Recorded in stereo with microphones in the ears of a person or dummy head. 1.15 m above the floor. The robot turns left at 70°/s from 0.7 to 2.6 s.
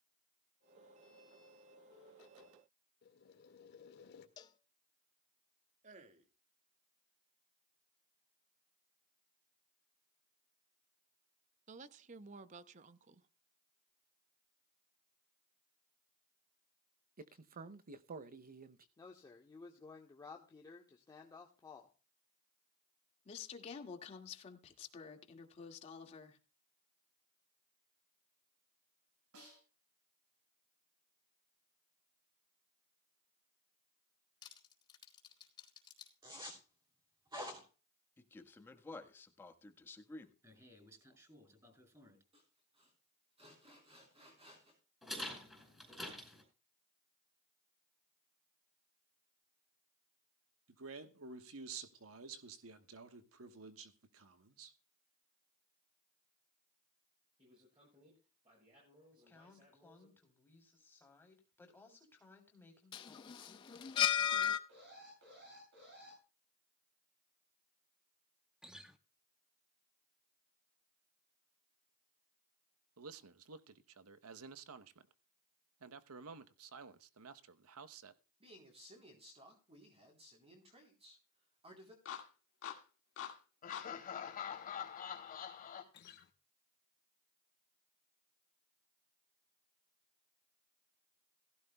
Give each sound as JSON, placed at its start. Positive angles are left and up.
{"t": 3.0, "sound": "boiling", "side_deg": 60, "distance_m": 1.8}
{"t": 4.4, "sound": "a cowbell", "side_deg": 25, "distance_m": 0.7}
{"t": 5.8, "sound": "a man speaking", "side_deg": -40, "distance_m": 1.8}
{"t": 11.7, "sound": "a woman speaking", "side_deg": -40, "distance_m": 0.6}
{"t": 17.2, "sound": "a man speaking", "side_deg": -45, "distance_m": 0.7}
{"t": 19.0, "sound": "a man speaking", "side_deg": 20, "distance_m": 1.2}
{"t": 23.2, "sound": "a woman speaking", "side_deg": 35, "distance_m": 2.0}
{"t": 29.3, "sound": "a snare drum", "side_deg": -85, "distance_m": 4.5}
{"t": 34.4, "sound": "crushing", "side_deg": 25, "distance_m": 3.5}
{"t": 36.2, "sound": "a zipper", "side_deg": -20, "distance_m": 3.0}
{"t": 38.2, "sound": "a man speaking", "side_deg": 15, "distance_m": 1.3}
{"t": 40.4, "sound": "a man speaking", "side_deg": -15, "distance_m": 7.5}
{"t": 42.3, "sound": "sawing", "side_deg": -30, "distance_m": 4.0}
{"t": 45.0, "sound": "a rattle", "side_deg": 0, "distance_m": 5.5}
{"t": 50.7, "sound": "a man speaking", "side_deg": -75, "distance_m": 1.2}
{"t": 57.4, "sound": "a man speaking", "side_deg": -25, "distance_m": 8.0}
{"t": 59.1, "sound": "a woman speaking", "side_deg": 10, "distance_m": 3.5}
{"t": 62.9, "sound": "a chime", "side_deg": 30, "distance_m": 0.9}
{"t": 64.7, "sound": "an alarm", "side_deg": -65, "distance_m": 7.0}
{"t": 68.6, "sound": "a guitar", "side_deg": -5, "distance_m": 0.6}
{"t": 73.0, "sound": "a man speaking", "side_deg": -80, "distance_m": 0.9}
{"t": 78.4, "sound": "a man speaking", "side_deg": -30, "distance_m": 3.5}
{"t": 82.0, "sound": "a clap", "side_deg": 80, "distance_m": 1.9}
{"t": 83.6, "sound": "laughter", "side_deg": 45, "distance_m": 2.5}
{"t": 85.9, "sound": "a guitar", "side_deg": 55, "distance_m": 1.0}